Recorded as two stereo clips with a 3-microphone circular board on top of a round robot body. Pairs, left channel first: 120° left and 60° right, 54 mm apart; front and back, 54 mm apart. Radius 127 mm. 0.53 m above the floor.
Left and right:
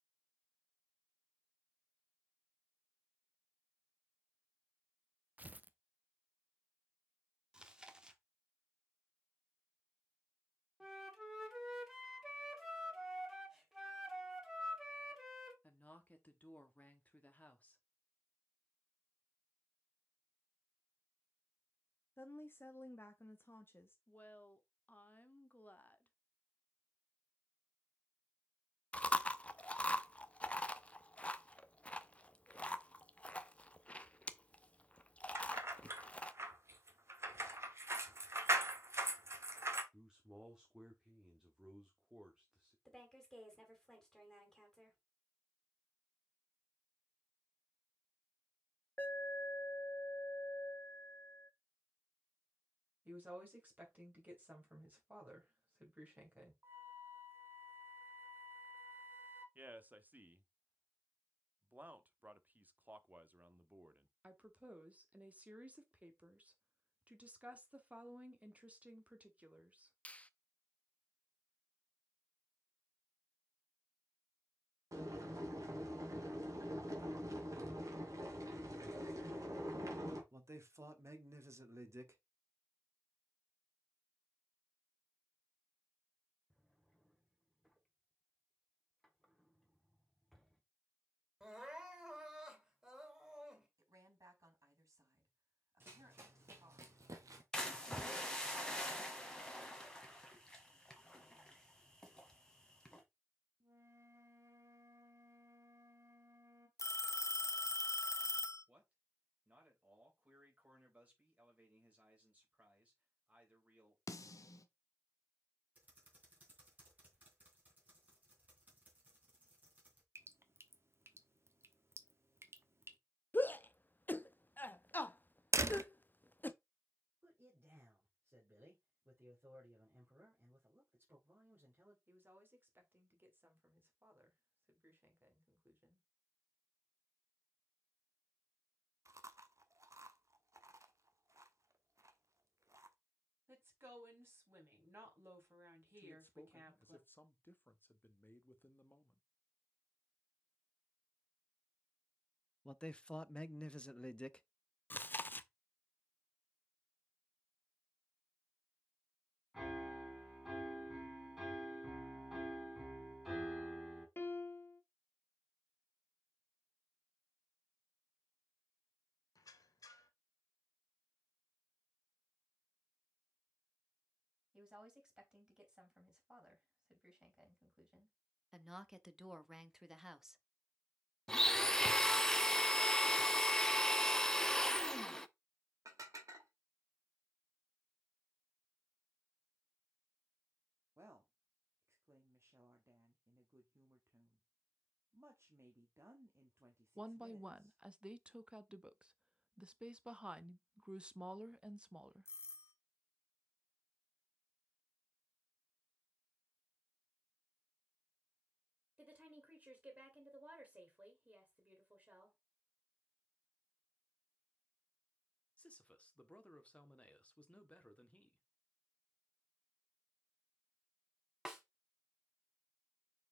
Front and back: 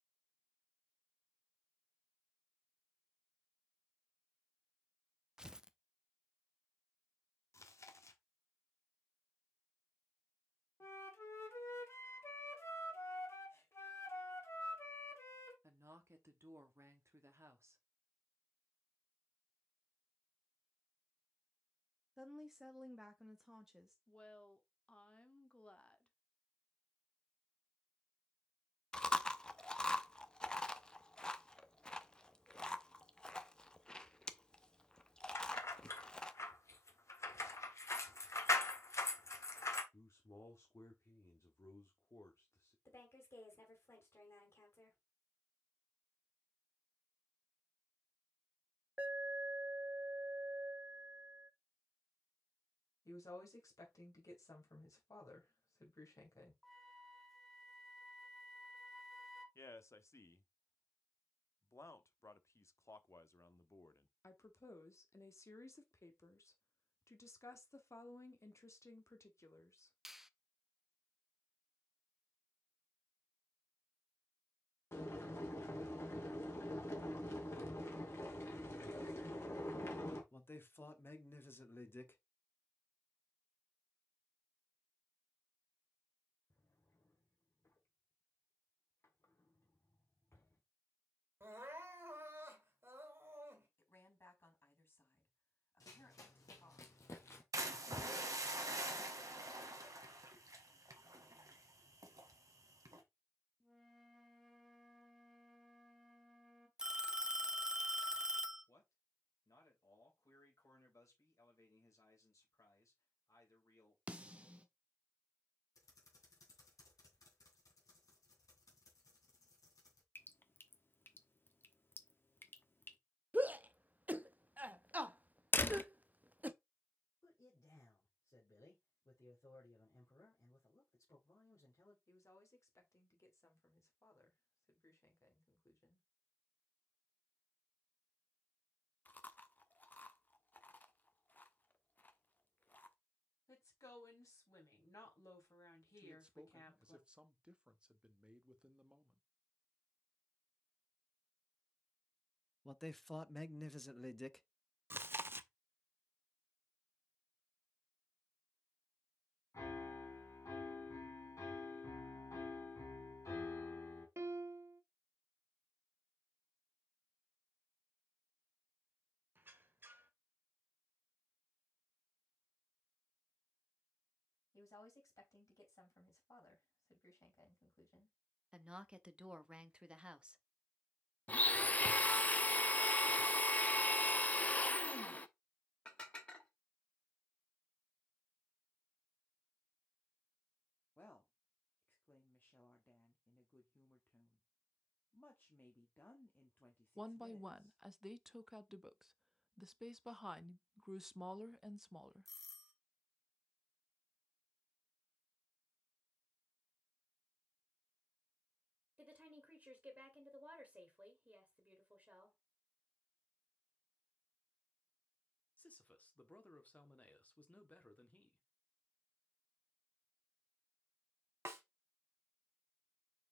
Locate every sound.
5.4 s tearing paper: 110° right, 0.7 m
7.5 s chewing: 15° left, 1.2 m
10.8 s a flute: 20° left, 2 m
15.6 s a woman speaking: 175° left, 1.2 m
22.2 s a woman speaking: 95° left, 1.0 m
24.1 s a woman speaking: 65° left, 1.3 m
28.9 s chewing: 65° left, 0.9 m
35.4 s keys jangling: 30° right, 1.6 m
39.9 s a man speaking: 15° left, 1.4 m
42.9 s a woman speaking: 30° left, 2.5 m
49.0 s an alarm: 150° left, 1.9 m
53.0 s a woman speaking: 5° right, 3 m
56.6 s a flute: 90° right, 1.6 m
59.5 s a man speaking: 10° right, 1.1 m
64.2 s a woman speaking: straight ahead, 1.5 m
70.0 s a finger snap: 100° left, 0.7 m
74.9 s boiling: 40° right, 2.5 m
80.3 s a man speaking: 45° right, 1.7 m
86.5 s a drawer: 30° left, 1.8 m
91.4 s crying: 140° right, 2.5 m
93.8 s a woman speaking: 45° right, 4 m
95.8 s running footsteps: 15° right, 2.5 m; by 97.4 s 50° right, 1.0 m
97.5 s a splash: 165° right, 1.4 m
103.6 s a flute: 90° right, 1.7 m
106.8 s a phone ringing: 100° left, 1.0 m
108.7 s a man speaking: straight ahead, 3.5 m
114.1 s a snare drum: 110° left, 0.9 m
115.8 s typing on a keyboard: straight ahead, 3 m
120.2 s dripping: 40° right, 1.3 m
123.3 s a shout: 140° left, 0.8 m
125.5 s a door slam: 50° right, 0.7 m
127.2 s a man speaking: 15° right, 3 m
132.1 s a woman speaking: 15° right, 2.5 m
139.1 s chewing: 55° right, 1.1 m
143.5 s a woman speaking: 15° right, 4 m
146.0 s a man speaking: 120° left, 1.2 m
152.7 s a man speaking: 75° left, 0.6 m
154.9 s chewing: 155° left, 0.6 m
159.5 s a piano: 20° left, 3.5 m
164.2 s a piano: 160° left, 0.8 m
169.3 s a squeak: 120° left, 0.7 m
174.5 s a woman speaking: 10° left, 4 m
178.5 s a woman speaking: 135° right, 1.0 m
181.3 s a blender: 40° left, 0.8 m
185.8 s dishes clattering: 70° right, 2 m
191.0 s a woman speaking: 50° right, 1.3 m
197.0 s a woman speaking: 110° right, 0.6 m
202.2 s a doorbell: 90° left, 2.5 m
209.0 s a woman speaking: 125° right, 2 m
215.6 s a man speaking: 55° left, 1.6 m
221.4 s a snare drum: 145° right, 0.9 m